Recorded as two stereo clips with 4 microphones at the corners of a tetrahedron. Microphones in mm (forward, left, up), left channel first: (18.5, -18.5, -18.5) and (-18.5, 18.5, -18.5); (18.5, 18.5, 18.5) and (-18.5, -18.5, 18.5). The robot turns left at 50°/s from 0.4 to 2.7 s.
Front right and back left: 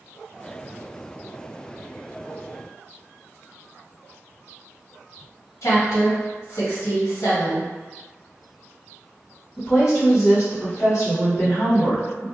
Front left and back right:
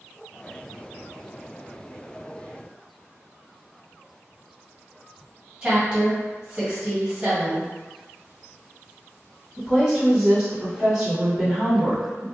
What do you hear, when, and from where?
5.6 s a woman speaking: 60° right, 1.5 m
9.6 s a woman speaking: 70° right, 1.4 m